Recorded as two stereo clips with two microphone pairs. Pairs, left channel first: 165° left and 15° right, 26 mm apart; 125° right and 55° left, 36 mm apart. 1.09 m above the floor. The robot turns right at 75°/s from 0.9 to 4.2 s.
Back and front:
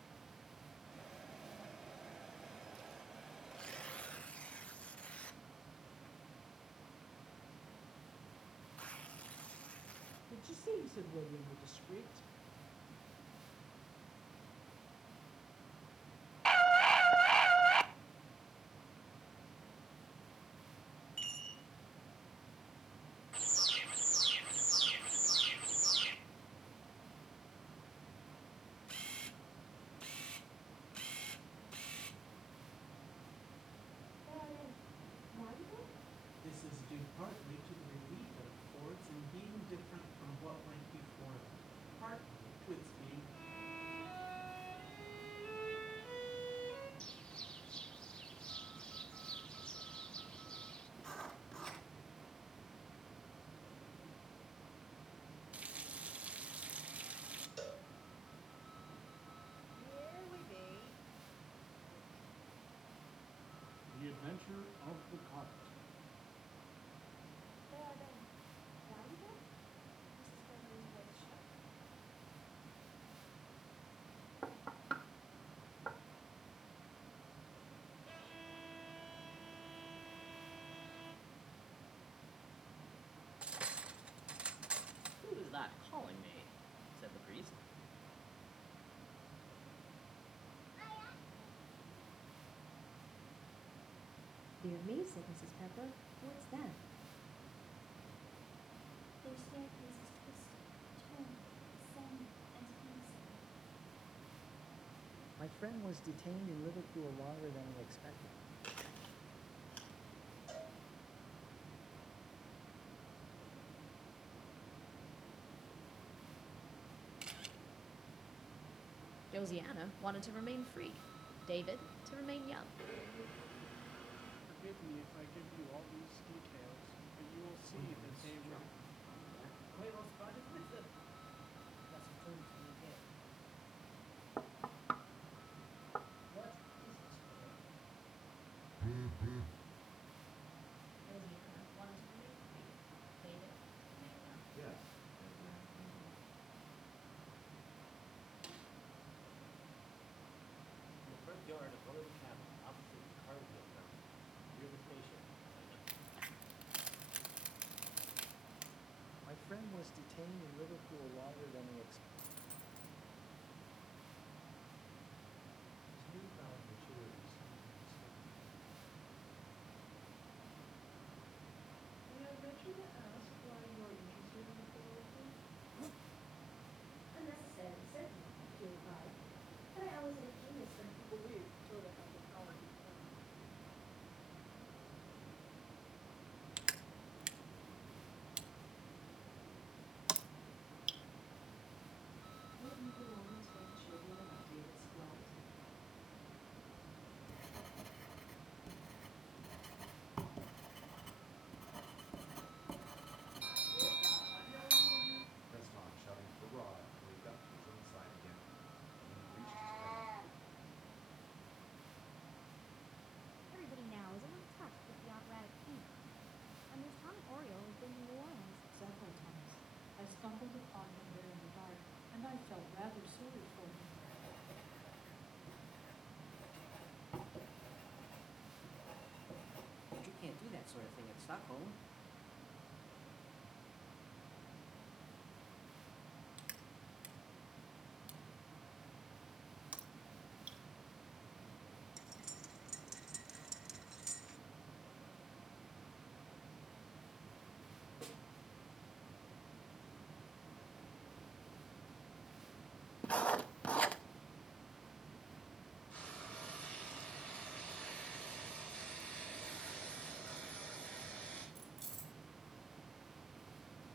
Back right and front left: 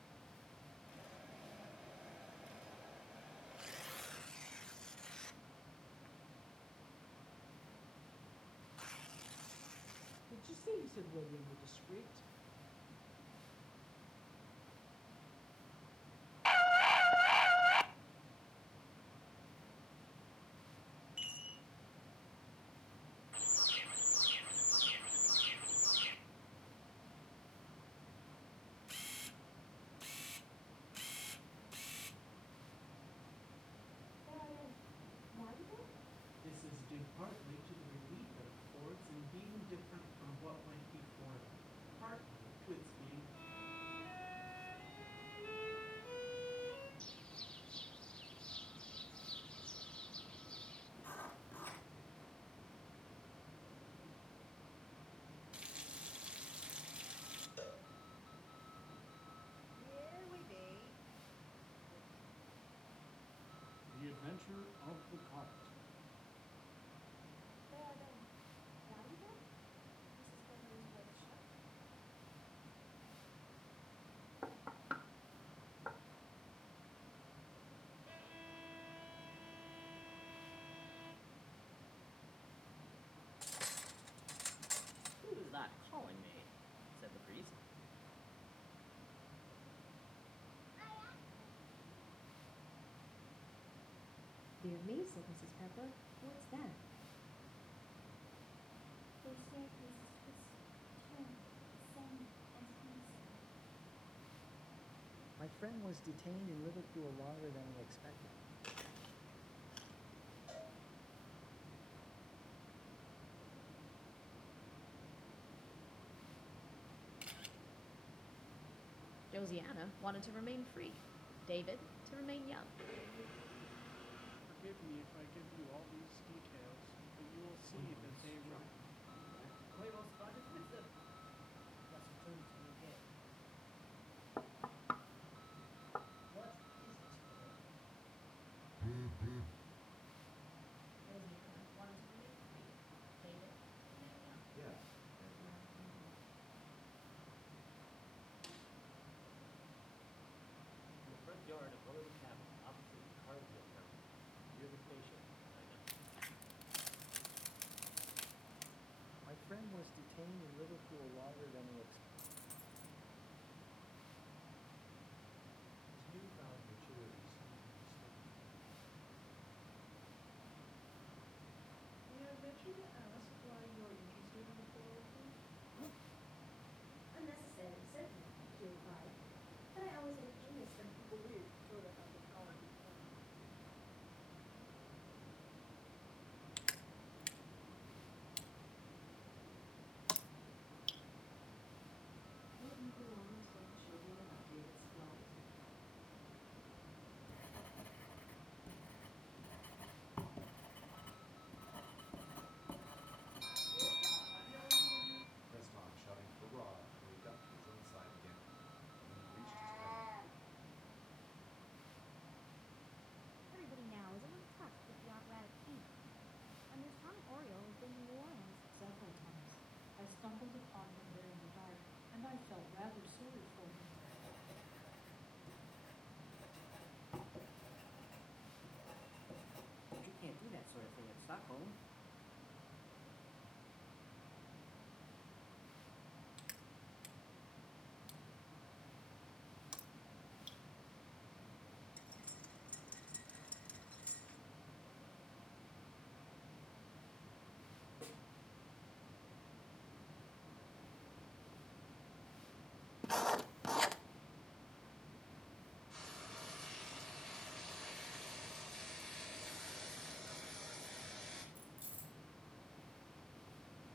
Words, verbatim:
Did you see, said William with a squeak. This is due partly to the relief it affords in being different from what went before it, partly to its being Here we be. The Adventure of the Cart. Who is that calling me? Said the priest. Dear me, said Missus Pepper. What's that? They say this is tomb, sun, and peace. My friend was detained in Liverpool longer than we expected. Josiana wanted to remain free. David to remain young. Forgive me if I give you all these details, but you will see oh, that they will. Quavo spotted with them. That's a turn to me again. What is it? Josiana wanted to remain free. David to remain young. Yeah. Yard of one of the cabins opposite the Cargill Mountain, near the station. My friend was detained in Liverpool longer than we expected. His newfound maturity May I venture to ask why you are interested in the philosophy? Unnecessary, certainly, he replied. But I always had a genius for people believe sort of have the power to become. What do you belong to tell the children about David's flight? Preston shouting hurrah until he got to his own side again. Everybody now is a little touched with the operatic theme. And there's Tommy Oriole who's been to New Orleans several times. I stumbled upon him there in the dark, and I felt rather sorry for him. But you can't do that sort of thing at Stockholm.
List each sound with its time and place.
3.6 s tearing paper: 120° left, 0.6 m; by 10.2 s 170° left, 0.6 m
10.3 s a woman speaking: 65° right, 1.1 m
16.4 s a scream: 170° right, 0.7 m
21.2 s a chime: 110° left, 1.0 m
23.3 s an alarm: 120° right, 1.3 m
28.9 s a camera shutter: 150° left, 0.7 m
34.3 s a woman speaking: 175° right, 7.5 m
36.4 s a woman speaking: 80° left, 5.5 m
43.3 s a violin: 170° right, 4 m
47.0 s a bird: 175° right, 0.7 m
51.0 s writing: 140° right, 3.5 m
55.5 s a running tap: 5° left, 0.8 m
57.6 s a cowbell: 120° right, 2.5 m
59.8 s a woman speaking: 130° left, 1.2 m
63.9 s a man speaking: 5° right, 1.8 m
67.7 s a woman speaking: 40° left, 4 m
74.4 s knocking: 110° left, 1.3 m
78.0 s a violin: 90° left, 2.0 m
83.4 s cutlery clinking: 35° right, 0.7 m
85.2 s a man speaking: 45° left, 1.6 m
90.8 s a child speaking: 105° left, 2.5 m
94.6 s a woman speaking: 70° right, 1.1 m
99.2 s a woman speaking: 150° right, 3 m
105.4 s a man speaking: 5° right, 0.5 m
108.6 s chewing: 170° left, 2 m
110.5 s a cowbell: 100° left, 4.5 m
117.2 s a camera shutter: 35° left, 1.1 m
119.3 s a woman speaking: 110° right, 0.9 m
122.8 s a blender: 170° left, 3 m
124.5 s a man speaking: 170° right, 1.1 m
127.7 s a man speaking: 165° right, 4 m
129.7 s a man speaking: 105° left, 5 m
134.4 s knocking: 165° right, 0.5 m
136.3 s a man speaking: 175° left, 5.5 m
138.8 s a phone buzzing: 10° left, 0.6 m
141.1 s a woman speaking: 25° left, 3.5 m
144.6 s a man speaking: 90° left, 3.5 m
148.4 s a snare drum: 55° right, 0.9 m
151.0 s a man speaking: 170° right, 2.5 m
155.9 s a crack: 50° right, 1.1 m
159.3 s a man speaking: 95° left, 0.9 m
162.2 s a dropped coin: 155° left, 0.6 m
165.9 s a man speaking: 110° left, 4 m
172.1 s a woman speaking: 135° left, 4.5 m
175.6 s a zipper: 75° right, 0.6 m
177.1 s a woman speaking: 165° left, 3.5 m
181.0 s a woman speaking: 55° left, 3 m
186.6 s crushing: 65° right, 0.6 m
192.6 s a woman speaking: 165° right, 9 m
196.8 s writing: 105° right, 2 m
203.4 s a bell: 15° right, 1.0 m
205.3 s a man speaking: 130° left, 5 m
209.2 s a cat meowing: 65° left, 2.5 m
213.5 s a woman speaking: 55° left, 0.6 m
218.7 s a woman speaking: 15° left, 3 m
223.4 s writing: 140° left, 4.5 m
229.9 s a man speaking: 110° right, 1.5 m
236.4 s crushing: 5° right, 1.1 m
242.0 s cutlery clinking: 80° right, 0.7 m
248.0 s a snare drum: 65° left, 2.5 m
253.0 s writing: 155° left, 0.7 m
255.9 s frying: 155° left, 4 m
261.6 s keys jangling: 90° left, 2.0 m